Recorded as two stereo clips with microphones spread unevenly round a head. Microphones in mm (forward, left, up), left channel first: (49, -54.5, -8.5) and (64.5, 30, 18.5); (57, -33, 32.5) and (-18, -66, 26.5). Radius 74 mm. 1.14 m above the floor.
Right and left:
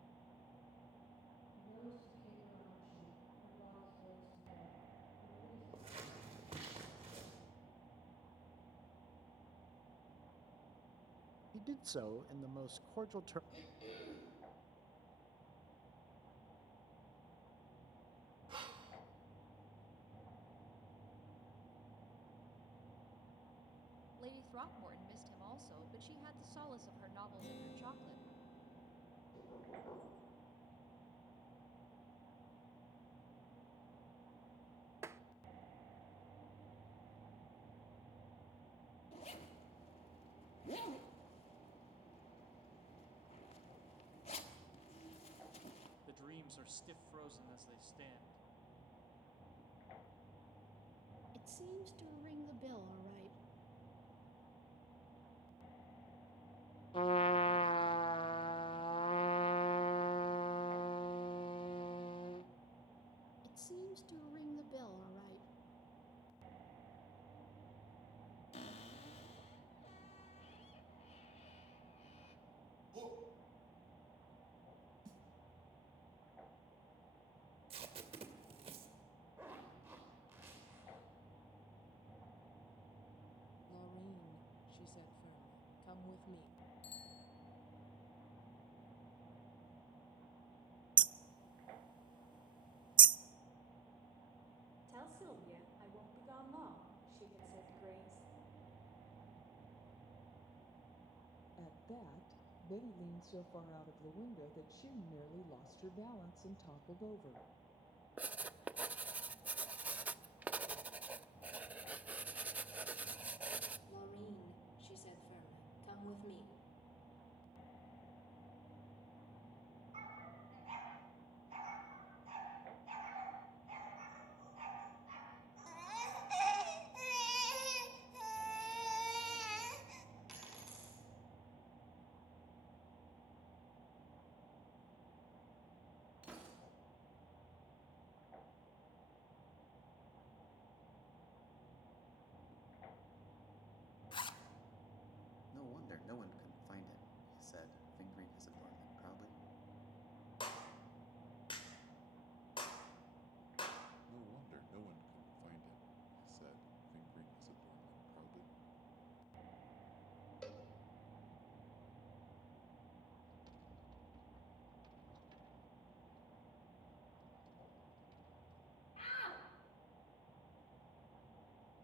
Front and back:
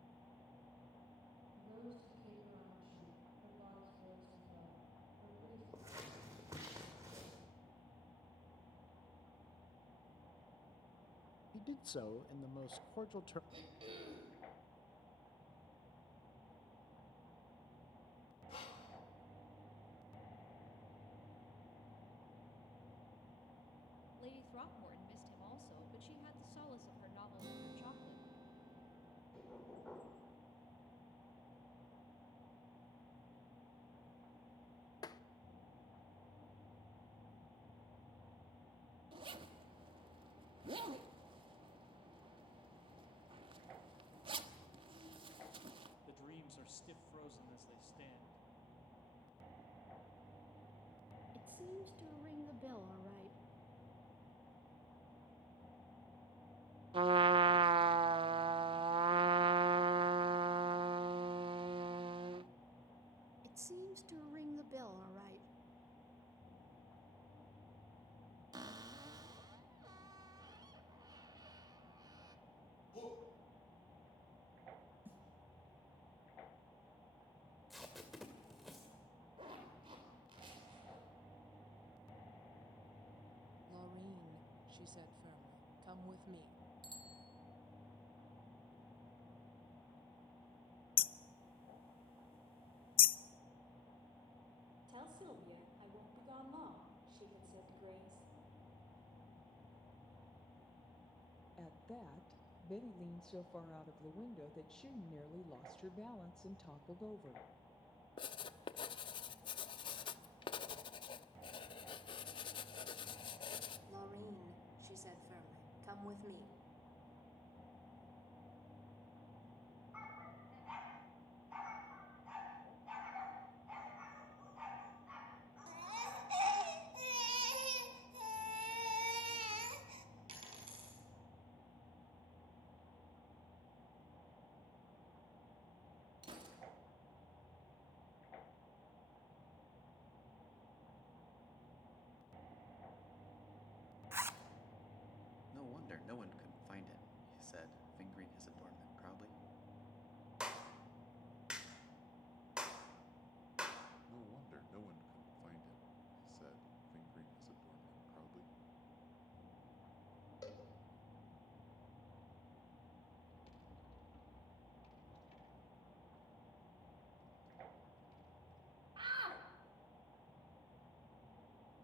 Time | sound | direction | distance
1.6 | a woman speaking | 150° right | 5.5 m
5.7 | scissors | 135° left | 4.5 m
11.5 | a man speaking | 30° left | 0.6 m
13.5 | throat clearing | 155° right | 4 m
18.5 | breathing | 50° left | 1.9 m
24.2 | a woman speaking | 40° left | 1.3 m
27.4 | a guitar | 125° right | 0.5 m
29.3 | knocking | 55° right | 4.5 m
35.0 | tapping | 10° left | 0.7 m
39.1 | a zipper | 145° right | 1.5 m
46.1 | a man speaking | 50° left | 1.5 m
51.3 | a woman speaking | 125° left | 1.0 m
56.9 | a trumpet | 145° right | 0.5 m
63.4 | a woman speaking | 110° right | 1.0 m
68.5 | a cupboard door | 115° right | 1.4 m
72.9 | a shout | 60° left | 5.5 m
75.0 | a snare drum | 125° left | 2 m
77.7 | tape being pulled | 110° left | 2 m
79.4 | a zipper | 155° left | 4.5 m
83.7 | a woman speaking | 135° right | 0.6 m
86.8 | a bicycle bell | 130° right | 2.5 m
91.0 | hammering | 40° left | 0.5 m
94.9 | a woman speaking | 150° left | 3 m
101.6 | a woman speaking | 60° right | 1.0 m
108.2 | writing | 15° left | 1.1 m
113.9 | a woman speaking | 105° right | 3 m
119.9 | a dog barking | 120° left | 5 m
125.7 | a baby crying | 155° left | 1.1 m
130.3 | a dropped coin | 170° left | 6 m
136.2 | a gunshot | 165° left | 3 m
144.1 | a zipper | 100° right | 1.2 m
145.5 | a man speaking | 55° right | 2 m
150.4 | a clap | 80° right | 4.5 m
154.1 | a man speaking | 110° left | 0.8 m
160.4 | a cowbell | 20° right | 4 m
163.2 | running footsteps | 45° left | 7 m
169.0 | a shout | 135° right | 3.5 m